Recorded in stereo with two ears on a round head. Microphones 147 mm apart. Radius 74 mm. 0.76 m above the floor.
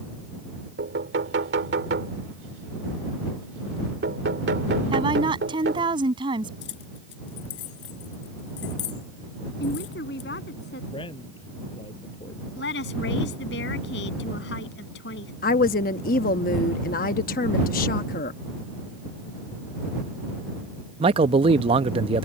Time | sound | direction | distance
0.8 | knocking | 70° right (ahead or behind) | ?
4.9 | a woman speaking | 30° right (ahead or behind) | ?
6.6 | keys jangling | 80° left | ?
9.6 | a woman speaking | 70° left (ahead or behind) | ?
10.9 | a man speaking | 30° left (ahead or behind) | ?
12.6 | a woman speaking | 75° left (ahead or behind) | ?
15.4 | a woman speaking | 55° left (ahead or behind) | ?
21.0 | a man speaking | 35° right (ahead or behind) | ?